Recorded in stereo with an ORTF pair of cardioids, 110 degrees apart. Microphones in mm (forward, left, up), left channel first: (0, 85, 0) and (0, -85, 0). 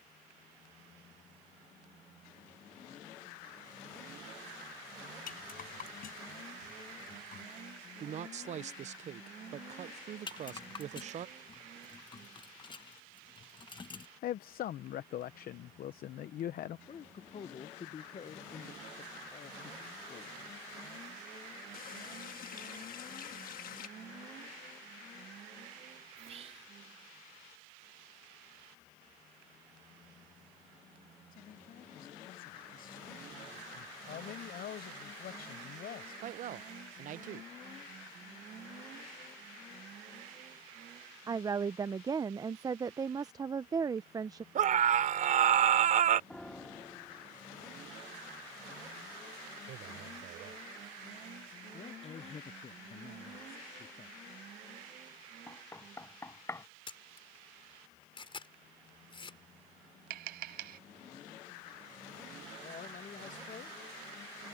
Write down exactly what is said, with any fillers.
Do not slice this cake, but cut through the crust with a sharp... I have some recollection, Wilson, that you had a proposal to be paid in the... How many hours of reflection do you ask? Quite well, and I do. I rallied them again and said that they must have a very friendship. Ah!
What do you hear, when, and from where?
5.3 s a rattle: 55° left
8.0 s a man speaking: 45° right
10.3 s a rattle: 25° left
14.2 s a man speaking: 60° left
16.9 s a man speaking: 40° left
21.7 s a running tap: 60° left
26.1 s whispering: 40° right
31.3 s a woman speaking: 55° left
33.7 s a man speaking: 65° left
36.2 s a man speaking: 50° right
41.3 s a woman speaking: 20° right
44.5 s a scream: 50° right
46.3 s a piano: 5° left
49.7 s a man speaking: 70° right
51.7 s a man speaking: 40° left
55.5 s knocking: 15° left
56.9 s a camera shutter: 30° left
60.1 s tapping: 65° right
62.6 s a man speaking: 50° left